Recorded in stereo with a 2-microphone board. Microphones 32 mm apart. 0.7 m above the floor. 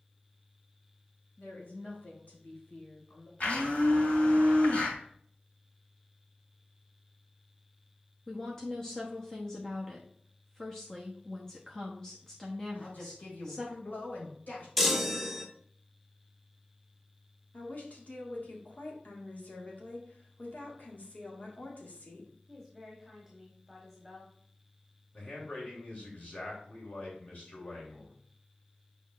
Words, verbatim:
There is nothing to be feared on the planet. We want to know several things about it. Firstly, whence it comes, its dynamics. I'll just give you one blow and dash. I wish to deal with you quite unreservedly, without concealment or deceit. He is very kind to me, thought Isabel. The handwriting is exactly like Mister Langhorne.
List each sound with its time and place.
1.4 s a woman speaking: 55° left (ahead or behind), 3 m; by 4.4 s 35° left (ahead or behind), 1.8 m
3.4 s a blender: 40° left (ahead or behind), 3.5 m
8.3 s a woman speaking: 10° left (ahead or behind), 1.0 m
12.8 s a man speaking: 65° left (ahead or behind), 4 m
14.8 s a chime: 5° left (ahead or behind), 0.9 m
17.5 s a woman speaking: 50° left (ahead or behind), 2 m
22.5 s a woman speaking: 5° left (ahead or behind), 1.6 m
25.1 s a man speaking: 50° left (ahead or behind), 3 m